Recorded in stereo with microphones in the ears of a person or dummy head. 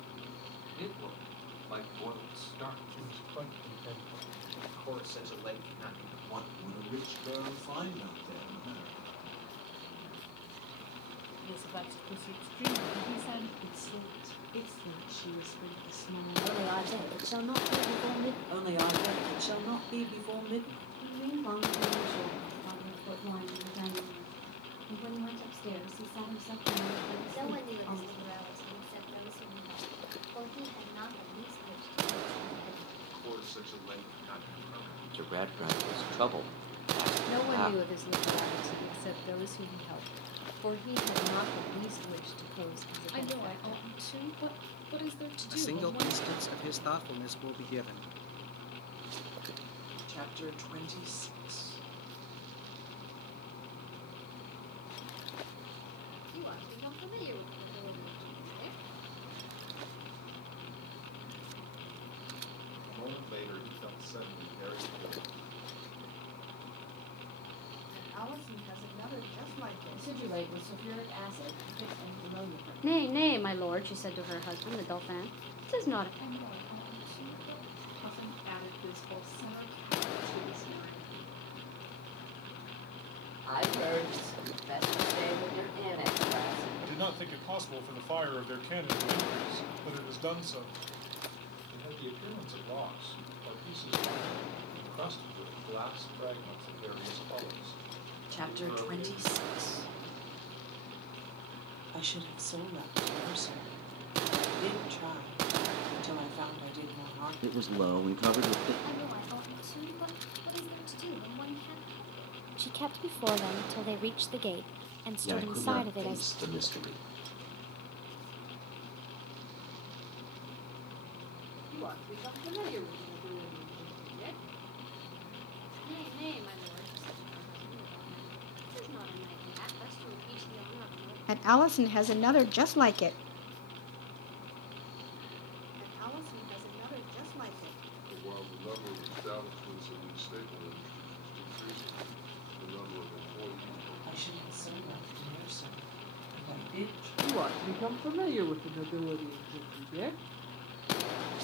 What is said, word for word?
It looked like boiled starch. It was quite competitive. Of course, such a lake cannot be one. When a rich girl find out there in America. Yes, but because it's extremely inside it's salt. It's like she was with the small. Only I beg it shall not be before midnight. Only I beg it shall not be before midnight. Meanwhile, Father put wine in the dining room. And when he went upstairs, he sat himself down and no one knew it was the relative except those who knew him, for he had not the least wish to go to him. Or such a lake not to know. To Radbrand was trouble. No one ah. knew of his little relative except those whom he helped, for he had not the least wish to pose as a benefactor. I know I oughtn't to, but what is there to do? A single instance of his thoughtfulness will be given. Chapter twenty-six. You are not familiar with the whole eh? A moment later, he felt suddenly very ill. And Allison has another just like this. Acidulate with sulfuric acid and fix any pneumonia. Nay, nay, my lord, she said to her husband, the Dauphin. It is not a I know, I know. Puffin added his full center to his mind. I've heard it's best to stay with your annex class. I did not think it possible for the fire of their cannon to increase, but it has done so. It had the appearance of rocks, or pieces of iron, encrusted with glass fragments of various colors. Chapter twenty-six. I should have sold that to Mercer. I didn't try until I found I did more harm. It was low and covered with thick. I know I thought it too, but what is there to do when one can't help it? She kept before them till they reached the gate and stood yeah, inside of it as the mystery. You ought to become familiar with the room, yet? Nay, nay, my lord, said the There's not a knight in that, lest to impeach the honor of the And Allison has another just like it. And Allison has another just like it. But while the number of establishments in the staple industry is decreasing, the number of employees. I should have said that to Mercer. But I did. You ought to become familiar with the nobility of Gentry,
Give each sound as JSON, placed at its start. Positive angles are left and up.
{"t": 0.8, "sound": "a man speaking", "side_deg": 5, "distance_m": 4.0}
{"t": 2.9, "sound": "a man speaking", "side_deg": 0, "distance_m": 6.5}
{"t": 4.6, "sound": "a man speaking", "side_deg": 15, "distance_m": 4.5}
{"t": 6.3, "sound": "a man speaking", "side_deg": -15, "distance_m": 6.0}
{"t": 11.4, "sound": "a woman speaking", "side_deg": 15, "distance_m": 1.4}
{"t": 13.6, "sound": "a woman speaking", "side_deg": 75, "distance_m": 1.3}
{"t": 16.4, "sound": "a woman speaking", "side_deg": -15, "distance_m": 1.8}
{"t": 18.5, "sound": "a woman speaking", "side_deg": -35, "distance_m": 1.8}
{"t": 21.0, "sound": "a woman speaking", "side_deg": 15, "distance_m": 2.0}
{"t": 27.3, "sound": "a woman speaking", "side_deg": 0, "distance_m": 5.0}
{"t": 33.0, "sound": "a man speaking", "side_deg": 5, "distance_m": 4.5}
{"t": 35.1, "sound": "a man speaking", "side_deg": -25, "distance_m": 0.9}
{"t": 37.3, "sound": "a woman speaking", "side_deg": 50, "distance_m": 0.9}
{"t": 43.1, "sound": "a woman speaking", "side_deg": 45, "distance_m": 1.5}
{"t": 45.5, "sound": "a man speaking", "side_deg": 60, "distance_m": 0.5}
{"t": 50.1, "sound": "a woman speaking", "side_deg": -10, "distance_m": 4.5}
{"t": 56.3, "sound": "a woman speaking", "side_deg": 65, "distance_m": 2.5}
{"t": 62.9, "sound": "a man speaking", "side_deg": 20, "distance_m": 3.0}
{"t": 67.9, "sound": "a woman speaking", "side_deg": 0, "distance_m": 4.0}
{"t": 69.9, "sound": "a woman speaking", "side_deg": -15, "distance_m": 3.5}
{"t": 72.8, "sound": "a woman speaking", "side_deg": 15, "distance_m": 1.0}
{"t": 76.2, "sound": "a woman speaking", "side_deg": 55, "distance_m": 2.0}
{"t": 78.0, "sound": "a woman speaking", "side_deg": 75, "distance_m": 1.9}
{"t": 83.5, "sound": "a woman speaking", "side_deg": -15, "distance_m": 5.0}
{"t": 86.8, "sound": "a man speaking", "side_deg": -20, "distance_m": 1.3}
{"t": 91.7, "sound": "a man speaking", "side_deg": -25, "distance_m": 4.0}
{"t": 98.3, "sound": "a woman speaking", "side_deg": 15, "distance_m": 2.5}
{"t": 101.9, "sound": "a woman speaking", "side_deg": -30, "distance_m": 1.7}
{"t": 107.4, "sound": "a man speaking", "side_deg": -75, "distance_m": 0.6}
{"t": 108.8, "sound": "a woman speaking", "side_deg": 75, "distance_m": 1.8}
{"t": 112.6, "sound": "a woman speaking", "side_deg": -15, "distance_m": 0.5}
{"t": 115.2, "sound": "a man speaking", "side_deg": 30, "distance_m": 2.5}
{"t": 121.7, "sound": "a woman speaking", "side_deg": 10, "distance_m": 4.5}
{"t": 125.8, "sound": "a woman speaking", "side_deg": 5, "distance_m": 3.5}
{"t": 131.3, "sound": "a woman speaking", "side_deg": 80, "distance_m": 0.5}
{"t": 135.8, "sound": "a woman speaking", "side_deg": -50, "distance_m": 1.4}
{"t": 138.1, "sound": "a man speaking", "side_deg": 5, "distance_m": 5.0}
{"t": 144.1, "sound": "a woman speaking", "side_deg": -35, "distance_m": 3.0}
{"t": 147.2, "sound": "a woman speaking", "side_deg": -10, "distance_m": 0.7}